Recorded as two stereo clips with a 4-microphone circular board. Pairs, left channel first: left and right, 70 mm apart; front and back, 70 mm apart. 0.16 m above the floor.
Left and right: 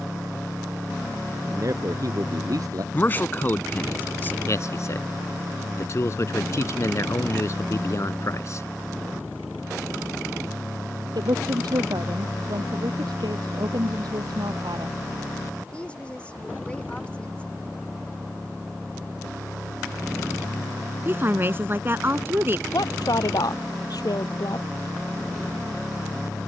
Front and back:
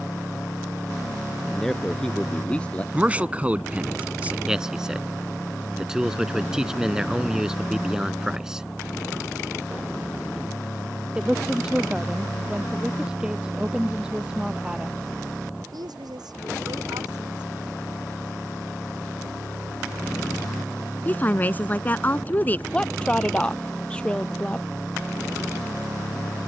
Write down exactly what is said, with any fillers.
and therefore he will be least likely. Commercial code pencils. Yes, he said. The tools which would teach men their own use would be beyond price. It looked into a garden, whence a wicket gate opened into a small paddock. These resist great obstacles. We find races like that all through the... What started off? Shrilled Bluff.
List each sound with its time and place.
1.5 s a man speaking: 85° right; by 2.8 s 70° right
2.9 s a man speaking: 125° left
4.5 s a man speaking: 100° left
11.2 s a woman speaking: 105° right
15.7 s a woman speaking: 165° left
21.1 s a woman speaking: 50° right
22.7 s a woman speaking: 75° left